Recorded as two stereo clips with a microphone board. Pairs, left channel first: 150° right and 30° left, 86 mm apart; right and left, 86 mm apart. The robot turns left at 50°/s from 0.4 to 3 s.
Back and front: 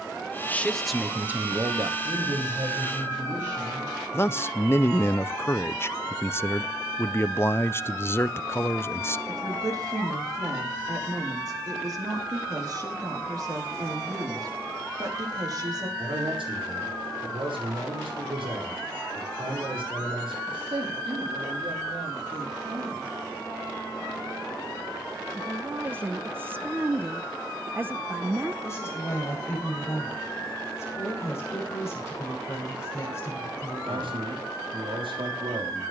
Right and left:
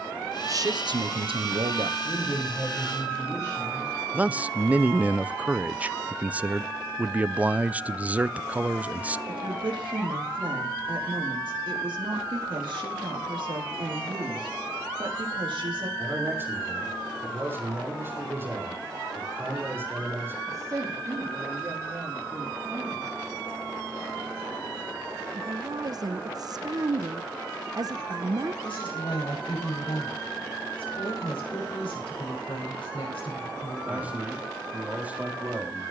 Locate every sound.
0.5 s a man speaking: 140° left, 1.1 m; by 1.9 s 70° left, 1.1 m
2.0 s a man speaking: 5° left, 7 m; by 3.9 s 45° right, 7 m
4.1 s a man speaking: 160° left, 0.5 m
9.3 s a woman speaking: 70° left, 4 m
16.0 s a man speaking: 25° left, 6 m
20.5 s a woman speaking: 40° left, 4 m
25.4 s a woman speaking: 90° left, 0.8 m
28.6 s a woman speaking: 90° right, 9 m
33.9 s a man speaking: 20° left, 4.5 m